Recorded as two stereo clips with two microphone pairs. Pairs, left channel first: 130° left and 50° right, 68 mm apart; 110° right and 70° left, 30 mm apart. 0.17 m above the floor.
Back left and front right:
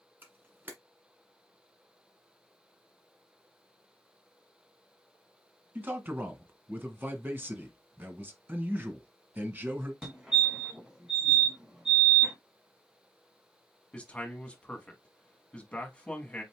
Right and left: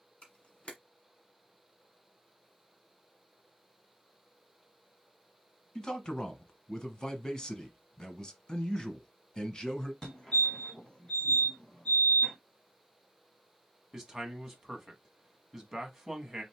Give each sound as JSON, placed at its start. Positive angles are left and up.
{"t": 0.2, "sound": "a camera shutter", "azimuth_deg": -95, "distance_m": 1.6}
{"t": 5.8, "sound": "a man speaking", "azimuth_deg": -80, "distance_m": 1.1}
{"t": 10.0, "sound": "a fire alarm", "azimuth_deg": -110, "distance_m": 2.0}
{"t": 13.9, "sound": "a man speaking", "azimuth_deg": 150, "distance_m": 1.2}